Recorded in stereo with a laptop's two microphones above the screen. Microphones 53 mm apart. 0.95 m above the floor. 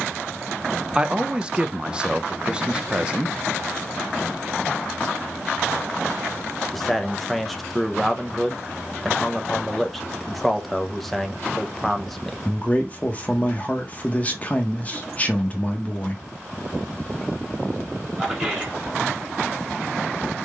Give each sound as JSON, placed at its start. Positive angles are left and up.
{"t": 0.9, "sound": "a man speaking", "side_deg": -20, "distance_m": 0.5}
{"t": 6.7, "sound": "a man speaking", "side_deg": 0, "distance_m": 0.9}
{"t": 12.4, "sound": "a man speaking", "side_deg": 30, "distance_m": 0.6}
{"t": 18.2, "sound": "a man speaking", "side_deg": -20, "distance_m": 0.9}